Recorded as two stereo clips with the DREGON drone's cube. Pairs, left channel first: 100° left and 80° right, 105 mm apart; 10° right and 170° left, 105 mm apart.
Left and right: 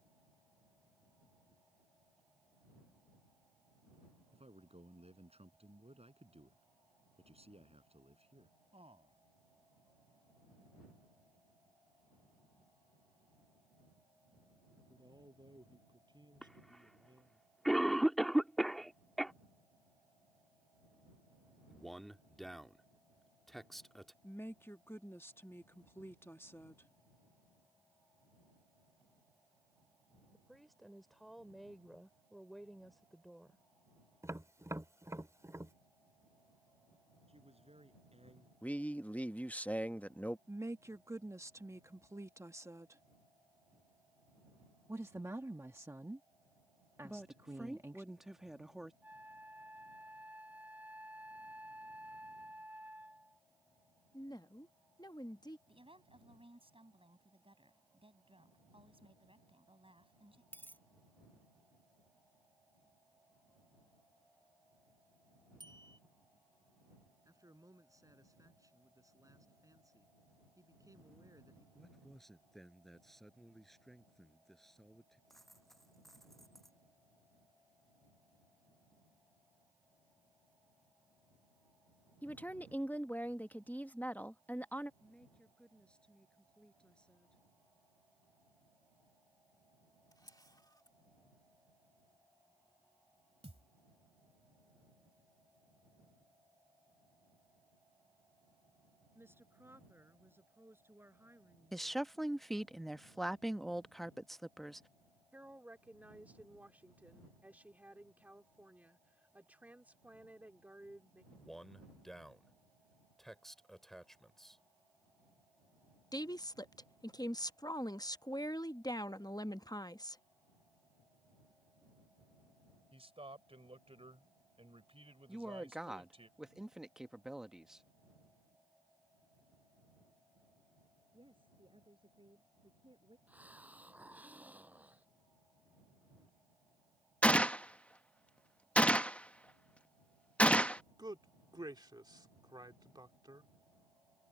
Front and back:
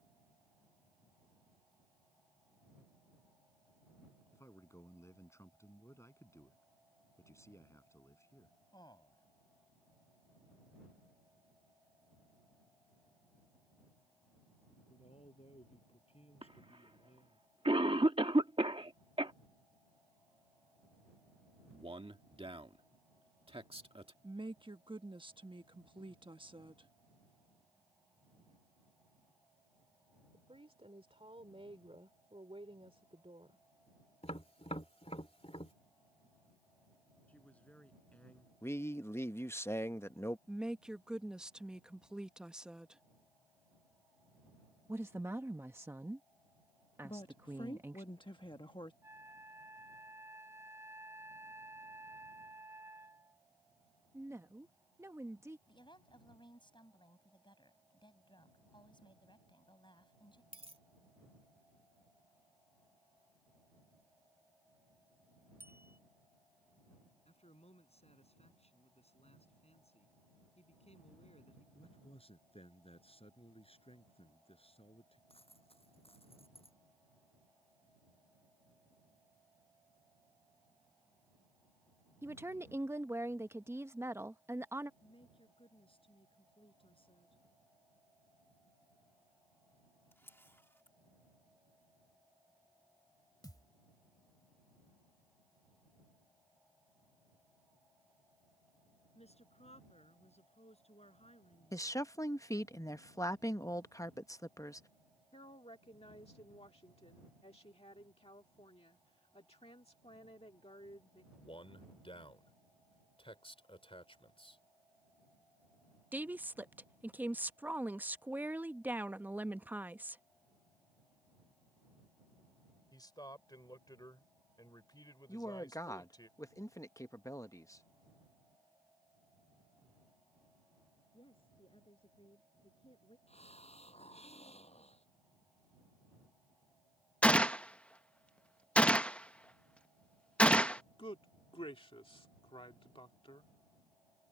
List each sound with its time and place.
4.3 s a man speaking: 75° right
8.7 s a man speaking: 60° right
14.9 s a man speaking: 35° right
16.4 s a cough: 170° right
21.7 s a man speaking: 170° right
24.2 s a woman speaking: 160° left
30.3 s a woman speaking: 170° right
34.2 s tapping: 20° right
37.3 s a man speaking: 90° right
38.6 s a man speaking: 35° left
40.5 s a woman speaking: 110° right
44.9 s a woman speaking: 130° right
47.0 s a woman speaking: 5° left
49.0 s a flute: 140° right
54.1 s a woman speaking: 115° left
55.7 s a woman speaking: 50° right
60.5 s a dropped coin: 170° left
65.6 s a bell: 120° right
67.2 s a man speaking: 20° right
71.8 s a man speaking: 15° left
75.3 s a dropped coin: 15° left
82.2 s a woman speaking: 145° left
85.0 s a woman speaking: 20° left
90.1 s a camera shutter: 55° left
93.4 s a thud: 65° right
99.2 s a woman speaking: 10° right
101.7 s a woman speaking: 15° left
105.3 s a woman speaking: 5° right
111.3 s a man speaking: 15° left
116.1 s a woman speaking: 105° left
122.9 s a man speaking: 60° right
125.3 s a man speaking: straight ahead
131.1 s a woman speaking: 45° right
133.3 s a hiss: 5° right
137.2 s a gunshot: 50° left
141.0 s a man speaking: 35° right